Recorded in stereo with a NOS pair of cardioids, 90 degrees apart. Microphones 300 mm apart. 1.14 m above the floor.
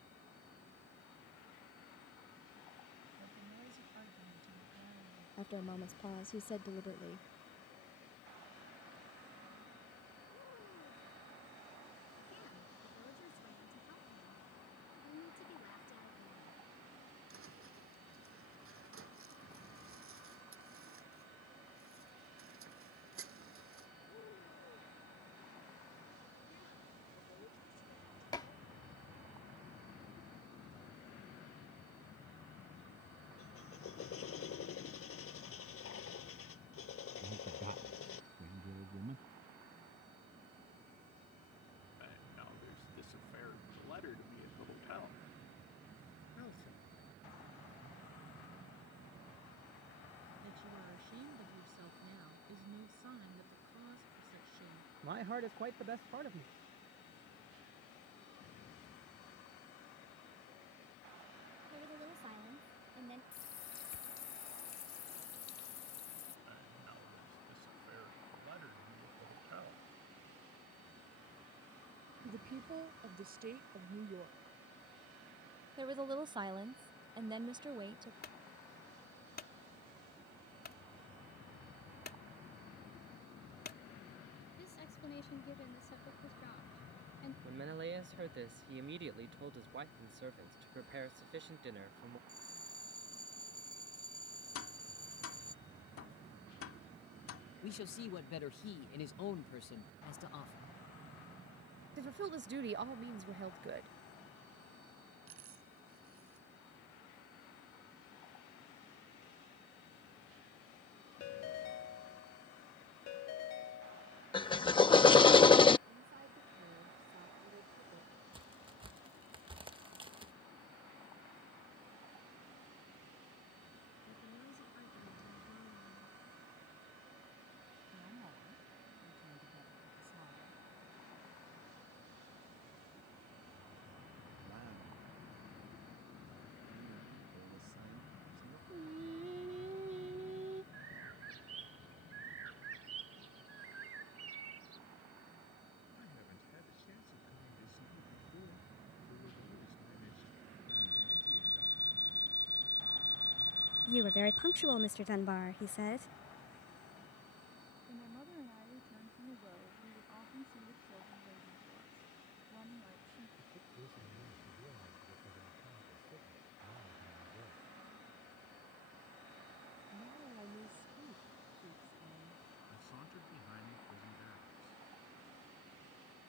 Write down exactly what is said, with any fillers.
After a moment's pause, he said deliberately, my heart is quite the best part of me. There was a little silence, and then... And now there's this affair of a letter to me at the hotel. To the people of the state of New York. There was a little silence, and then Mister Waite took... given, the subject was dropped. And when Menelaus heard this, he immediately told his wife and servants to prepare sufficient dinner for more. We shall see what better he, in his own person, has to offer. To fulfill this duty, all means were held good. You were very punctual, Mister Dunbar, he said. When my mother and I returned from the road, we would often see the children waiting for us, running like sheep. It took years and years to realize that it was an account of sickness, not of my work. Now I may speak, he exclaimed. I sauntered behind the prison barracks.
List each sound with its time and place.
3.2 s a woman speaking: 40° right
5.4 s a woman speaking: 20° left
10.3 s a woman speaking: 60° left
17.3 s footsteps: 50° right
24.1 s a woman speaking: 45° left
28.3 s dishes clattering: 15° left
33.4 s a drill: 50° left
37.2 s a man speaking: 25° right
42.0 s a man speaking: 70° left
46.4 s a man speaking: 65° left
50.4 s a woman speaking: 65° right
55.0 s a man speaking: 35° right
61.7 s a woman speaking: 25° right
63.3 s a running tap: 70° left
66.5 s a man speaking: 55° right
72.2 s a woman speaking: 30° right
75.8 s a woman speaking: 15° right
78.2 s a clunk: 30° left
84.6 s a woman speaking: 35° left
87.4 s a man speaking: 40° right
92.3 s a bell: 15° right
94.5 s tapping: 50° left
97.6 s a man speaking: 70° left
102.0 s a woman speaking: 40° right
105.3 s a dropped coin: 50° right
111.2 s a ringtone: 65° left
114.3 s a drill: 15° left
115.9 s a woman speaking: 40° right
118.3 s a crack: 15° right
124.1 s a woman speaking: 50° left
127.9 s a woman speaking: 20° right
134.4 s a man speaking: 70° right
138.7 s singing: 25° right
140.7 s a bird: 55° right
145.9 s a man speaking: 45° left
150.7 s an alarm: 10° left
153.9 s a woman speaking: 35° left
157.9 s a woman speaking: 5° right
163.4 s a man speaking: 15° right
169.9 s a woman speaking: 15° right
172.7 s a man speaking: 60° left